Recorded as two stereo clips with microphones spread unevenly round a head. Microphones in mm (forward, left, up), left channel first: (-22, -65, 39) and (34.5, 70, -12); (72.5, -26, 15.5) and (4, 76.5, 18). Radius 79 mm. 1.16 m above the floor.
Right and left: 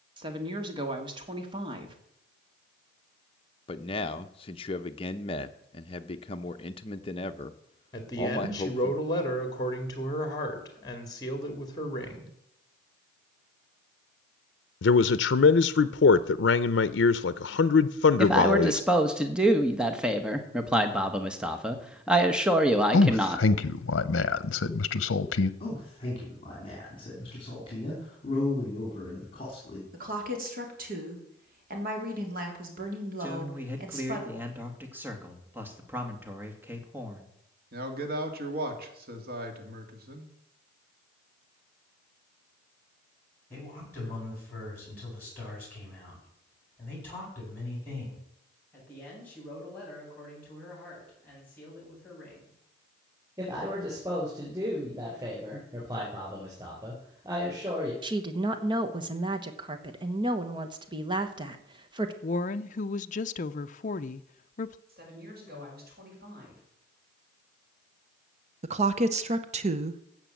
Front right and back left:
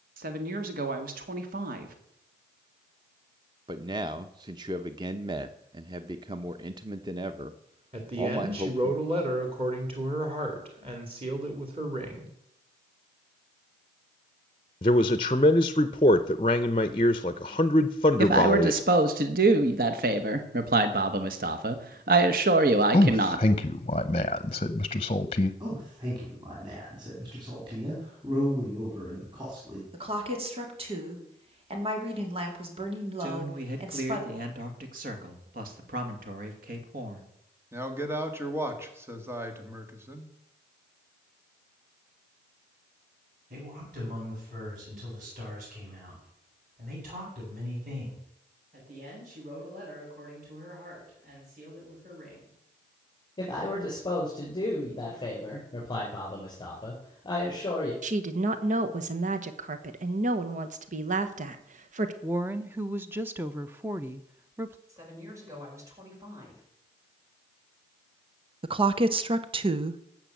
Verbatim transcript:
Seven years ago, I was twenty-five. But now, since you have again met and have become more intimate than ever, at the end she wrote a letter according to her heart and sealed it with her ring. There was a tremendous report that rang in my ears like a hundred thunder volleys. If I were disposed to do that favor, replied Baba Mustafa, I assure you I oh, cannot. Thank you, my man, said Mister Saltine. Oh, thank you, my man, said Mister Saltine, rolling over in costly. The clock had struck two, and my reading lamp was burning low. Soon we had cleared spun- the Antarctic Circle, plus the promontory of Cape Horn. Now get out your watch, says I to Murchison. They walked among the firs until the stars came out, and they talked of many things. At the end, she wrote a letter according to her heart, and sealed it with her ring. If I were disposed to do that favor, replied Baba Mustafa, I assure you. She did not know it was a magic carpet, and no one wants to be laughed at. For Warren, who was just over forty, rep- Seven years ago I was twenty-five. The clock had struck two.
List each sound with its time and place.
0.2 s a woman speaking: 130° left, 1.9 m
3.7 s a man speaking: 170° right, 0.8 m
7.9 s a man speaking: straight behind, 2 m
14.8 s a man speaking: 115° right, 0.5 m
18.2 s a man speaking: 150° left, 1.1 m
22.9 s a man speaking: 115° right, 0.7 m
25.6 s a man speaking: 175° right, 4 m
29.9 s a woman speaking: 85° left, 3.5 m
33.2 s a man speaking: 140° left, 2.5 m
37.7 s a man speaking: 55° left, 2.5 m
43.5 s a man speaking: 170° left, 8.5 m
48.7 s a man speaking: 165° left, 8.5 m
53.4 s a man speaking: straight ahead, 4 m
58.0 s a woman speaking: 115° left, 1.3 m
62.2 s a woman speaking: 160° right, 0.6 m
64.9 s a woman speaking: 55° left, 5.5 m
68.6 s a woman speaking: 85° left, 0.8 m